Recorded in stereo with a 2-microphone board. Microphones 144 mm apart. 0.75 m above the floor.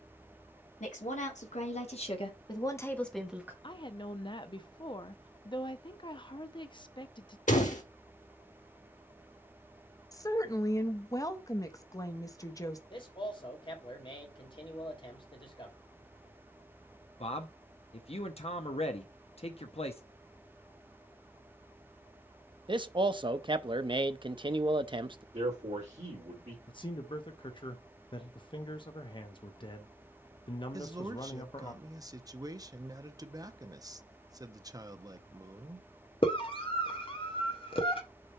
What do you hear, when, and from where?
0.8 s a woman speaking: 65° left (ahead or behind), 2.5 m; by 3.5 s 15° right (ahead or behind), 1.1 m
3.6 s a woman speaking: 35° left (ahead or behind), 0.5 m
7.5 s a door slam: 65° left (ahead or behind), 1.7 m
10.1 s a woman speaking: 25° left (ahead or behind), 0.7 m
12.9 s a man speaking: 35° left (ahead or behind), 1.8 m
17.2 s a man speaking: 45° left (ahead or behind), 0.6 m
22.7 s a man speaking: 35° right (ahead or behind), 0.6 m
25.3 s a man speaking: 55° right (ahead or behind), 2.5 m
26.7 s a man speaking: 35° left (ahead or behind), 0.7 m
30.7 s a man speaking: 25° right (ahead or behind), 0.7 m
36.2 s a scream: 40° left (ahead or behind), 0.8 m